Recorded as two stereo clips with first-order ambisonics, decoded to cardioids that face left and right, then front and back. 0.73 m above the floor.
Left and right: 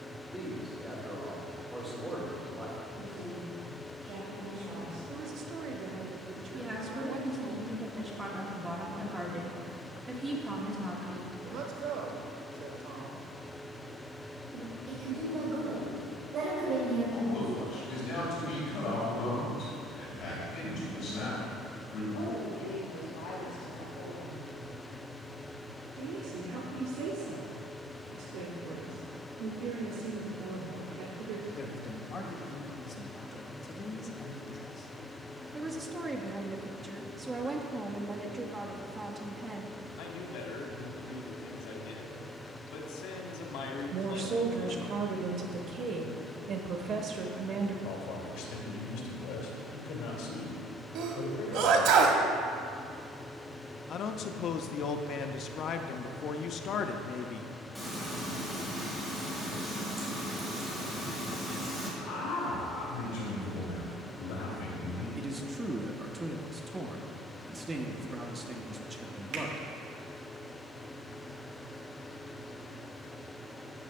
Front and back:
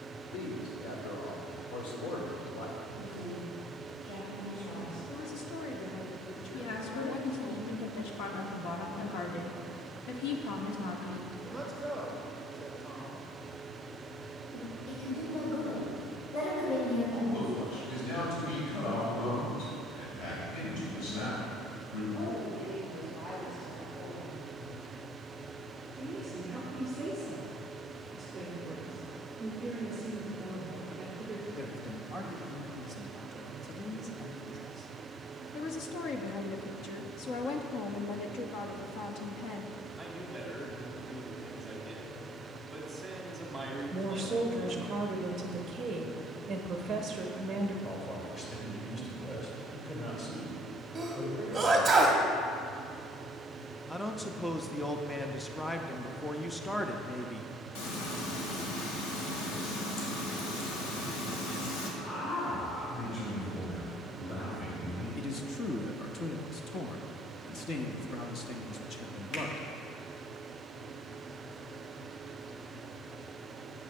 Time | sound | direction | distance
0.3 | a man speaking | 10° right | 2 m
3.0 | a woman speaking | 40° right | 3 m
5.1 | a woman speaking | 45° right | 1.3 m
6.5 | a woman speaking | 10° right | 1.3 m
11.4 | a man speaking | 100° right | 1.1 m
14.5 | a woman speaking | 40° right | 3 m
17.1 | a man speaking | 40° left | 3.5 m
22.1 | a woman speaking | 65° left | 4 m
26.0 | a woman speaking | 110° right | 2 m
31.6 | a man speaking | 70° left | 1.0 m
35.5 | a woman speaking | 20° right | 0.9 m
40.0 | a man speaking | 100° left | 1.3 m
43.9 | a woman speaking | 115° right | 0.9 m
47.8 | a man speaking | 70° left | 2.5 m
51.0 | a sneeze | 105° right | 1.5 m
53.9 | a man speaking | 85° left | 0.5 m
57.8 | frying | straight ahead | 2.5 m
62.0 | a man speaking | 70° left | 2.5 m
65.2 | a man speaking | 30° right | 0.8 m
69.3 | a finger snap | 60° right | 1.8 m